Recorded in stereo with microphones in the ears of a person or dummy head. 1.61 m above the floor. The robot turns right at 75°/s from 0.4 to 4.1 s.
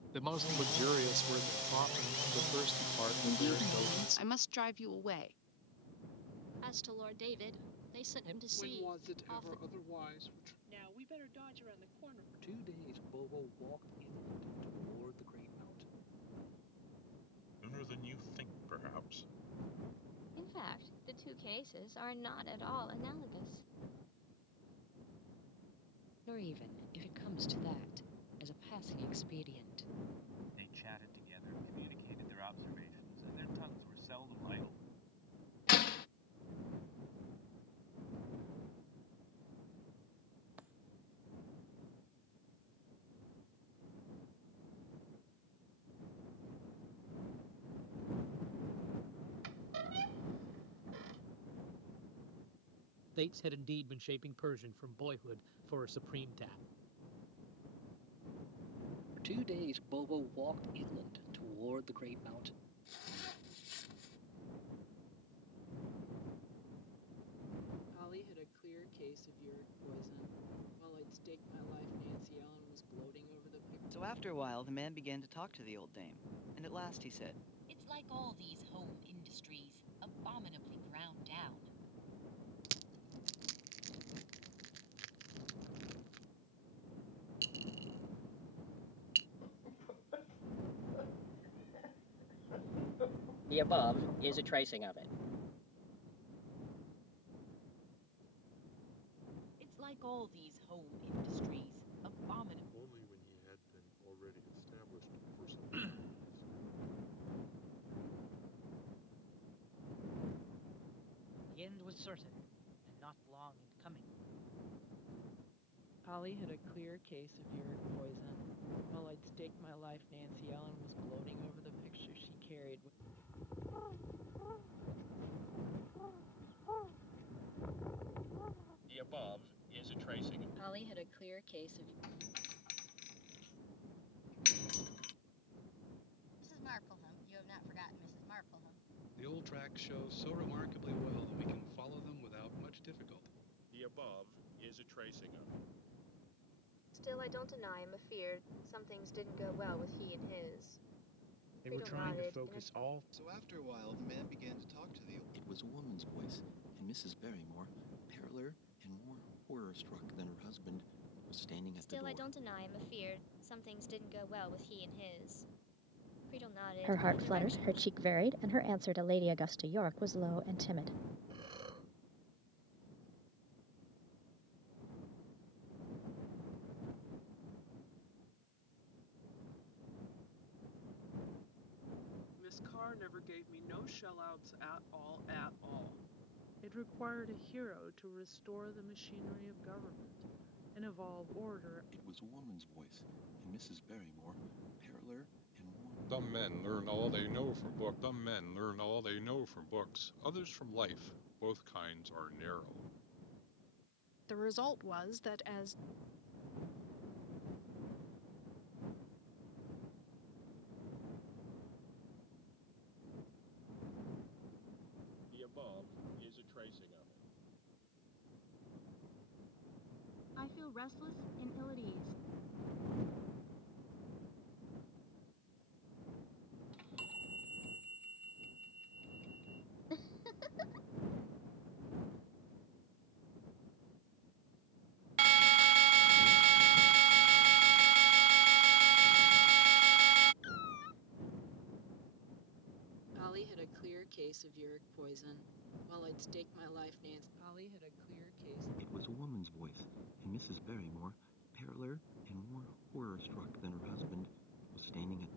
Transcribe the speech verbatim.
The most luxurious were the often the thirsty part with their indulgence. I must drive you away. As to Lord David, they sent him to sea. When was it ever otherwise? Now, we better dodge around the corner. For two days, Bobo walked inland toward the great mountain. Sooner than you think, perhaps. In fact, the two cases are not at all analogous. Nor even, if it comes to that, as a passing expedient. They chatted together and communicated their observations, and their tongues were seldom idle. Thales had indeed been shaping Persian from boyhood for a supreme tap. For two days, Bobo walked inland toward the great mountain. Ollie had a clear case of uric poison. While I'd staked my life, Nancy Ellen was gloating over the picture. So after a while, the man began to talk to the old dame, and at last he said, "It's like all these home industries, abominably ground down. The above is a tracing of it. It's like all these home industries, abominable. Only when he had been already established for some years. The end was certain, and not long in coming. Ollie had a clear case of uric poison. While I'd staked my life, Nancy Ellen was gloating over the picture she carried. The above is a tracing. Ollie had a clear case of... Missus Marpleham, you have not forgotten Missus Marpleham. The old tracks show so remarkably well that we can follow them without much difficulty. The above is a tracing of. Still, I don't deny I'm afeard some things didn't go well with he and his. They were trying to focus all... So after a while, the man began to talk to the old... It was a woman's voice, and Missus Barrymore, paler and more horror-struck than her husband, was standing at the door. Still, I don't deny I'm afeard some things didn't go well with he and his. Friedel nodded. Her heart fluttered, her cheek varied, and her answer to Lady Augusta York was low and timid. Miss Carr never gave me no shellouts at all, at all. It required a hero to restore the machinery of government and evolve order. It was a woman's voice, and Missus Barrymore, paler and more... Some men learn all they know from books. Some men learn all they know from books, others from life. Both kinds are narrow. The result was that as... The above is a tracing of it. I feel restless and ill at ease. Ollie had a clear case of uric poison. While I'd staked my life, Nancy... Ollie had a clear case... It was a woman's voice, and Missus Barrymore, paler and more horror-struck than her husband, was standing at...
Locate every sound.
0.1 s a man speaking: 175° right; by 4.2 s 100° left
3.2 s a woman speaking: 45° left; by 5.3 s 110° left
6.6 s a woman speaking: 70° right (ahead or behind)
8.6 s a woman speaking: 55° left (ahead or behind)
10.7 s a woman speaking: 45° right (ahead or behind)
12.3 s a man speaking: 55° left (ahead or behind)
17.6 s a man speaking: 50° left (ahead or behind)
20.4 s a woman speaking: 20° left (ahead or behind)
26.3 s a woman speaking: 55° left (ahead or behind)
30.6 s a man speaking: 15° right (ahead or behind)
35.7 s a door slam: 55° left (ahead or behind)
40.6 s a dropped coin: 10° right (ahead or behind)
49.4 s a squeak: 75° right (ahead or behind)
53.2 s a man speaking: 85° right
59.2 s a man speaking: 45° right (ahead or behind)
62.9 s a zipper: 55° left (ahead or behind)
67.9 s a woman speaking: 55° left (ahead or behind)
73.9 s a man speaking: 5° left (ahead or behind)
77.7 s a woman speaking: 40° right (ahead or behind)
82.7 s crushing: 75° right (ahead or behind)
87.4 s a clink: 15° right (ahead or behind)
89.4 s laughter: 35° left (ahead or behind)
93.5 s a man speaking: 20° left (ahead or behind)
99.6 s a woman speaking: 40° right (ahead or behind)
102.7 s a man speaking: 20° left (ahead or behind)
105.7 s throat clearing: 15° right (ahead or behind)
111.5 s a man speaking: 5° right (ahead or behind)
116.0 s a woman speaking: 10° left (ahead or behind)
123.0 s a bird: 10° left (ahead or behind)
128.9 s a man speaking: centre (ahead or behind)
130.6 s a woman speaking: 10° left (ahead or behind)
132.0 s a doorbell: 50° left (ahead or behind)
136.4 s a woman speaking: 65° left (ahead or behind)
139.2 s a man speaking: 55° left (ahead or behind)
143.7 s a man speaking: 70° right (ahead or behind)
146.9 s a woman speaking: 15° left (ahead or behind)
151.6 s a man speaking: 50° right (ahead or behind)
153.1 s a man speaking: 50° right (ahead or behind)
155.3 s a man speaking: 65° left (ahead or behind)
161.8 s a woman speaking: 40° left (ahead or behind)
166.8 s a woman speaking: 25° right (ahead or behind)
171.3 s breathing: 25° right (ahead or behind)
182.4 s a woman speaking: 75° left (ahead or behind)
186.6 s a woman speaking: 5° right (ahead or behind)
191.9 s a man speaking: centre (ahead or behind)
196.1 s a man speaking: 20° right (ahead or behind)
198.0 s a man speaking: 80° left
204.3 s a woman speaking: 70° left (ahead or behind)
215.3 s a man speaking: 30° right (ahead or behind)
220.4 s a woman speaking: 20° left (ahead or behind)
226.7 s a chime: 10° right (ahead or behind)
229.9 s a giggle: 20° left (ahead or behind)
235.2 s an alarm: 40° right (ahead or behind)
240.4 s a cat meowing: 70° left (ahead or behind)
243.2 s a woman speaking: 80° right
247.4 s a woman speaking: 50° right (ahead or behind)
248.8 s a man speaking: 10° left (ahead or behind)